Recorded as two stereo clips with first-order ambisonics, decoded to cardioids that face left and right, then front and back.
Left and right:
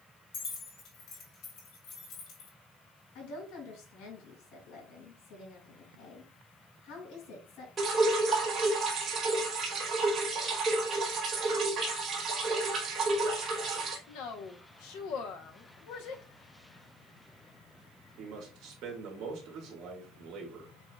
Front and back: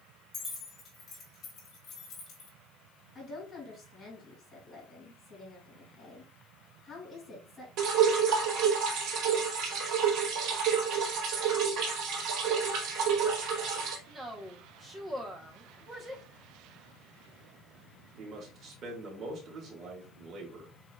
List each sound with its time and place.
0.3 s keys jangling: 75° left, 3 m; by 2.5 s 50° left, 3.5 m
3.1 s a woman speaking: 80° left, 3 m
7.8 s dripping: 160° right, 3 m
14.1 s a woman speaking: 105° left, 1.1 m
18.2 s a man speaking: 135° right, 2 m